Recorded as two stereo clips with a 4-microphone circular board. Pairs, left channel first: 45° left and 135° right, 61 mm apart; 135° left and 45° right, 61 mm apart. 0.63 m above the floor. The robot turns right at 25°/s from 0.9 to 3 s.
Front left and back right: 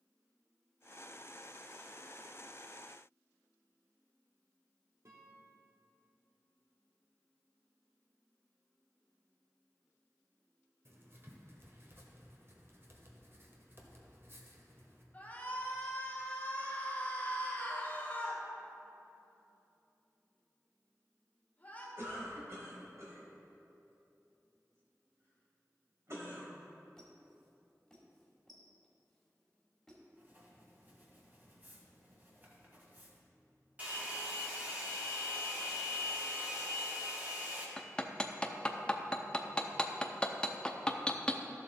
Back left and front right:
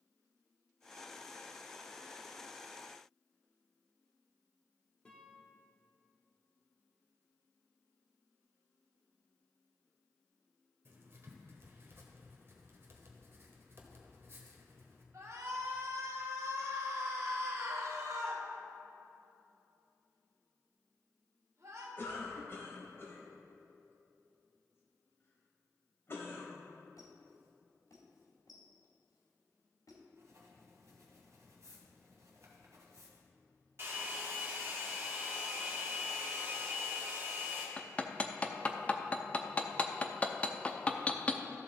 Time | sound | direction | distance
5.0 | a guitar | 155° right | 1.6 m
10.8 | writing | 90° right | 1.4 m
15.1 | a shout | 15° right | 1.5 m
22.0 | a cough | 175° right | 3 m
27.0 | a squeak | 130° left | 2 m
30.1 | writing | 80° right | 1.9 m
33.8 | a hair dryer | 80° right | 1.8 m
37.8 | hammering | 100° left | 0.6 m